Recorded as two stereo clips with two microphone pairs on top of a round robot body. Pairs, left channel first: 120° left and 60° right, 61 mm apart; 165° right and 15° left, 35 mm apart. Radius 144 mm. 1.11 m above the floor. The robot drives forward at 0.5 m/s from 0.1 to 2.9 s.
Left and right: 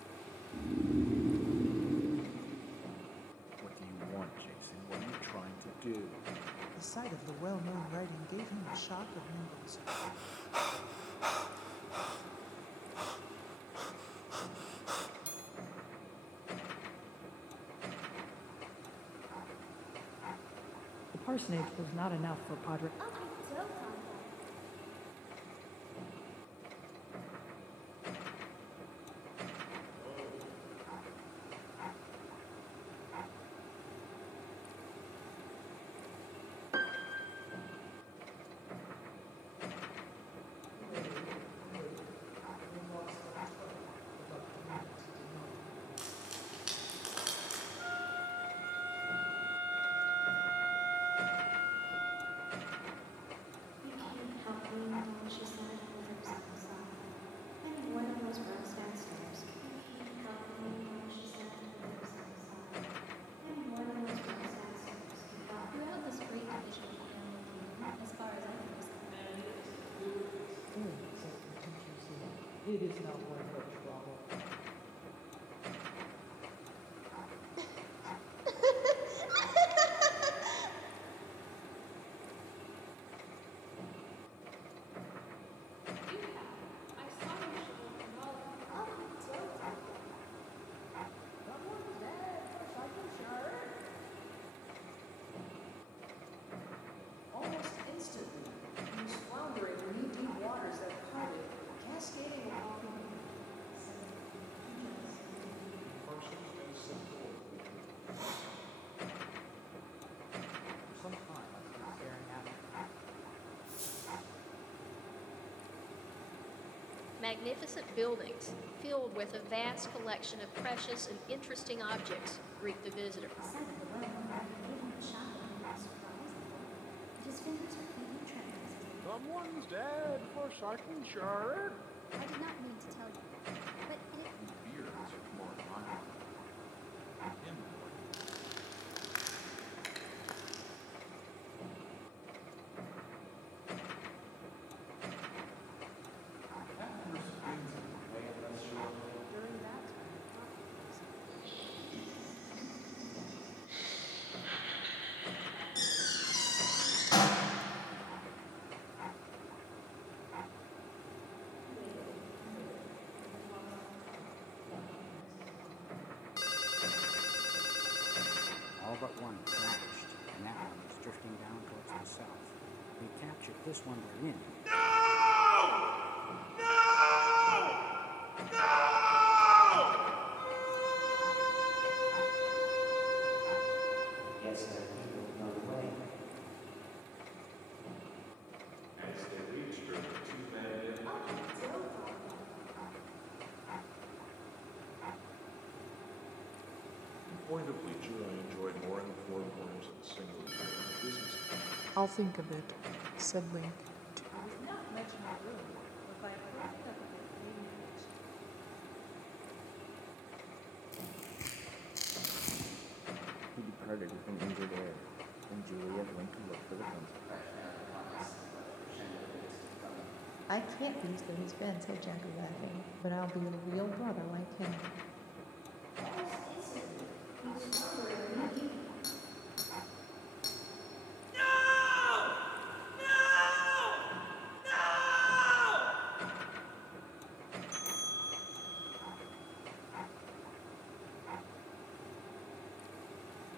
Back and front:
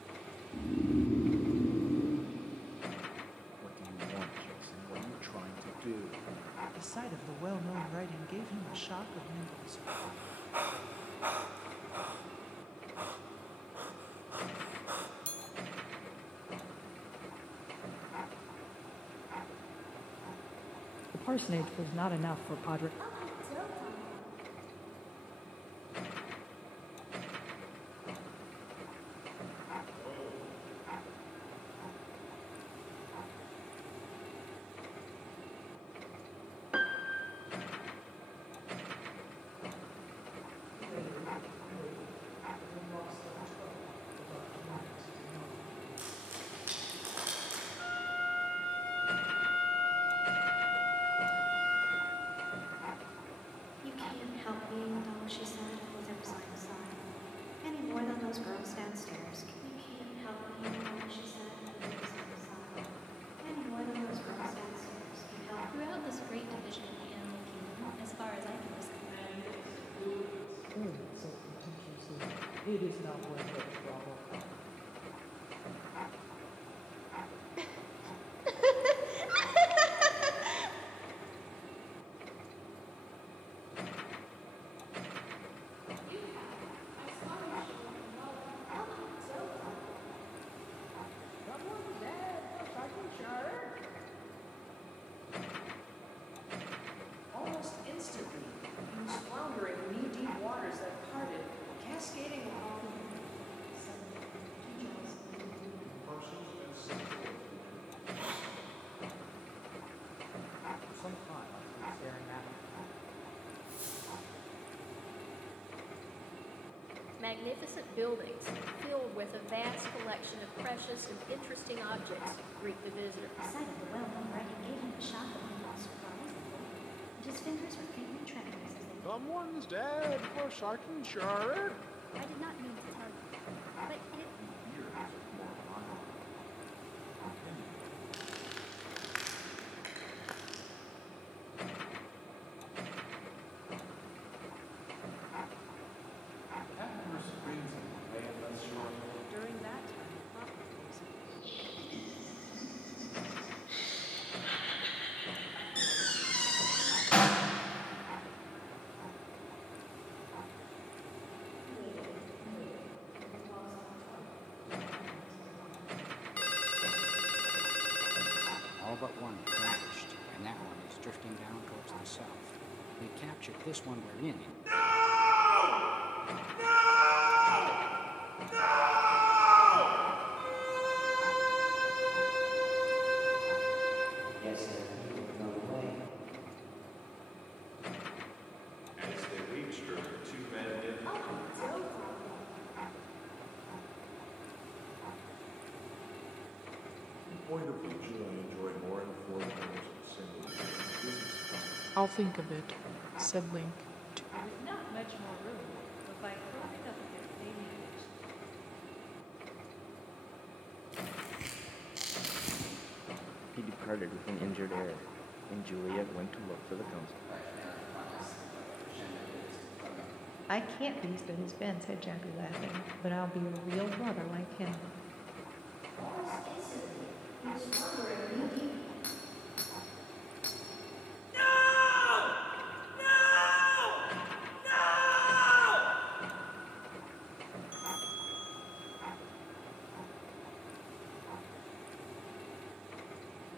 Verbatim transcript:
What do you want, Jason? What are you trying to do? The sight of the well-known writing gave him a shock of mental disorder. The parsonage was not enough for Padre. She said with her simple sigh. Any more than those girls downstairs. You can't help me, she said with her simple sigh. Any more than those girls downstairs can help. Throughout this great division of the animal kingdom, as far as I can discover. Oh, so contemptuously. It is not worth it, Bravo. Magnificent buildings filled with a vast collection of precious and interesting objects greet the visitor. The sight of the well-known writing gave him a shock of mental surprise. His fingers were feeling tremulous. Someone's dead for certain, sure. I did not mean to tell you, but it... Years of more violent. But one crashed, and that one is drifting down towards the south. We captured this one we're in. No! No! No! Yes, sir. No way. As they reached her, the two men did. Point of which I enjoy more than four corners of a single business. I'll think of it, said Link. There was not much more room, but by crawling up against they managed. He departed with an injured air, and Juliet went to look for the constable. I can't be so his friend, said Jackie, laughing, but I'll be a real brother like him.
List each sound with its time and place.
0.5 s snoring: 115° right, 0.8 m; by 2.3 s 155° right, 1.4 m
3.6 s a man speaking: 65° left, 0.9 m
6.8 s a woman speaking: 95° left, 0.7 m
9.9 s breathing: 35° left, 1.0 m
15.3 s a chime: 125° right, 0.9 m
21.1 s a man speaking: 175° left, 0.6 m
23.0 s a woman speaking: 10° left, 2.5 m
29.9 s a man speaking: 120° right, 4.5 m
36.7 s a piano: 35° right, 0.7 m
40.8 s a woman speaking: 85° left, 5.5 m
46.0 s frying: 20° left, 5 m
47.8 s a flute: 120° right, 7.5 m
53.8 s a woman speaking: 80° right, 3 m
59.6 s a woman speaking: 95° right, 4.5 m
65.7 s a woman speaking: 60° right, 3 m
69.1 s a woman speaking: 155° right, 9.5 m
70.8 s a woman speaking: straight behind, 1.6 m
77.6 s laughter: 45° right, 1.0 m
86.0 s a woman speaking: 15° left, 5.5 m
88.7 s a woman speaking: 85° left, 3.5 m
91.5 s a man speaking: 160° left, 1.2 m
97.3 s a woman speaking: 115° left, 2.5 m
102.6 s a woman speaking: 120° right, 7.5 m
105.8 s a man speaking: 5° left, 6 m
107.9 s a hiss: 30° right, 2 m
110.9 s a man speaking: 170° right, 1.0 m
113.7 s a dropped coin: 55° left, 9.5 m
117.2 s a woman speaking: 45° left, 1.1 m
123.4 s a woman speaking: 100° right, 3.5 m
129.0 s a man speaking: 115° right, 0.7 m
132.2 s a woman speaking: 25° right, 0.7 m
134.3 s a man speaking: 30° left, 2.5 m
138.1 s crumpling: 120° left, 0.6 m
139.8 s cutlery clinking: 30° left, 1.7 m
146.6 s a man speaking: straight behind, 4 m
149.3 s a woman speaking: 90° right, 1.8 m
151.2 s laughter: 120° right, 5.5 m
155.8 s a door slam: 140° left, 1.1 m
161.7 s a woman speaking: 135° right, 4.5 m
166.4 s a ringtone: 150° left, 0.8 m
168.8 s a man speaking: 130° left, 0.8 m
174.7 s a scream: 20° left, 3 m
180.4 s a violin: 115° left, 2 m
184.2 s a man speaking: 70° left, 8.5 m
189.0 s a man speaking: 60° right, 3.5 m
191.1 s a woman speaking: 120° right, 4 m
197.3 s a man speaking: 15° left, 1.5 m
200.5 s a ringtone: 55° left, 3 m
202.0 s a woman speaking: 45° right, 0.6 m
204.3 s a woman speaking: 150° left, 1.9 m
210.9 s tearing paper: 90° left, 1.5 m
213.6 s a man speaking: 100° right, 0.5 m
217.2 s a man speaking: 10° right, 2.5 m
220.5 s a woman speaking: 140° left, 1.1 m
226.0 s a woman speaking: 115° left, 6.5 m
227.7 s a clink: 145° left, 0.5 m
231.3 s a scream: 150° right, 1.5 m
237.7 s a bell: 75° left, 1.7 m